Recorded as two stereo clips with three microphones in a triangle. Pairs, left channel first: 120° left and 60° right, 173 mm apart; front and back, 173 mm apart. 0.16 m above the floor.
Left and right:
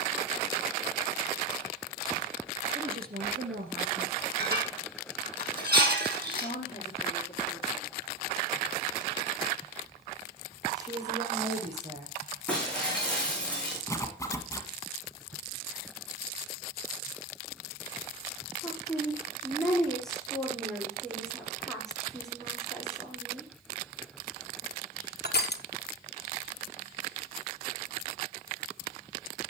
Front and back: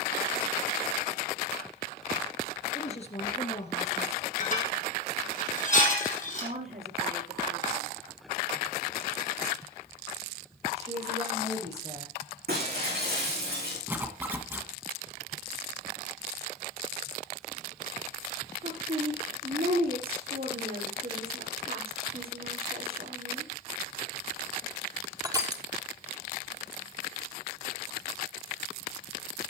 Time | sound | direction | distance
2.7 | a woman speaking | 45° right | 2.5 m
4.4 | dishes clattering | 40° right | 3.5 m
6.4 | a woman speaking | 170° left | 3.5 m
10.8 | a woman speaking | 130° right | 6.5 m
12.5 | breaking glass | 155° right | 5.5 m
13.9 | a zipper | 130° left | 1.5 m
18.6 | a woman speaking | 150° right | 6 m
25.2 | crushing | 115° left | 1.2 m